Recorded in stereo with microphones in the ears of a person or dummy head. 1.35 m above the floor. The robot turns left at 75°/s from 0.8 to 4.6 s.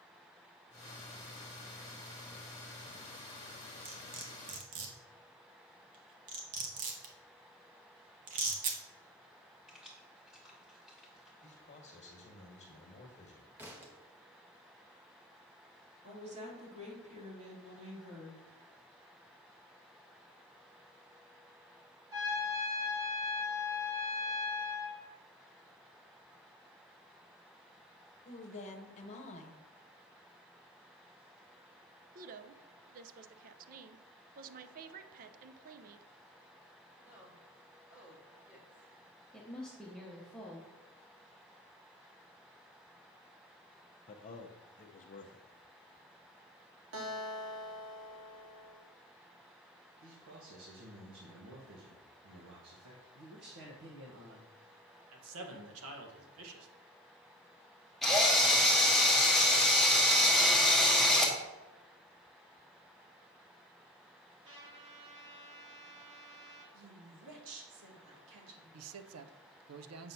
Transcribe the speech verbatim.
Processes are known as metamorphism. I was at the Great Pyramid when I heard. Who then am I? Pluto, this was the cat's name, was my favorite pet and playmate. Oh, oh, yes. It must be nearly full. But oh, it was worth it. These processes are known as metamorphism, and the rock's effect. You wish to have an opinion on it. At seven, the child is vicious. You wretch, said I, catch him. He sits up, goes down.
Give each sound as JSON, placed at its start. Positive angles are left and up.
{"t": 3.9, "sound": "cutlery clinking", "side_deg": -10, "distance_m": 0.7}
{"t": 9.7, "sound": "keys jangling", "side_deg": 0, "distance_m": 1.4}
{"t": 11.4, "sound": "a man speaking", "side_deg": 35, "distance_m": 1.5}
{"t": 13.6, "sound": "a thud", "side_deg": -10, "distance_m": 0.7}
{"t": 16.0, "sound": "a woman speaking", "side_deg": -35, "distance_m": 2.5}
{"t": 22.1, "sound": "a trumpet", "side_deg": -20, "distance_m": 2.0}
{"t": 28.2, "sound": "a woman speaking", "side_deg": 40, "distance_m": 0.9}
{"t": 32.1, "sound": "a woman speaking", "side_deg": -45, "distance_m": 0.5}
{"t": 37.0, "sound": "a woman speaking", "side_deg": -30, "distance_m": 1.4}
{"t": 39.3, "sound": "a woman speaking", "side_deg": 5, "distance_m": 0.7}
{"t": 44.1, "sound": "a man speaking", "side_deg": 40, "distance_m": 0.7}
{"t": 46.9, "sound": "a guitar", "side_deg": -70, "distance_m": 1.6}
{"t": 50.0, "sound": "a man speaking", "side_deg": -80, "distance_m": 1.4}
{"t": 53.1, "sound": "a man speaking", "side_deg": -60, "distance_m": 1.0}
{"t": 55.1, "sound": "a man speaking", "side_deg": -80, "distance_m": 1.3}
{"t": 58.0, "sound": "a drill", "side_deg": 0, "distance_m": 1.1}
{"t": 64.4, "sound": "a trumpet", "side_deg": -70, "distance_m": 2.5}
{"t": 66.7, "sound": "a woman speaking", "side_deg": -70, "distance_m": 2.5}
{"t": 68.7, "sound": "a man speaking", "side_deg": -80, "distance_m": 0.6}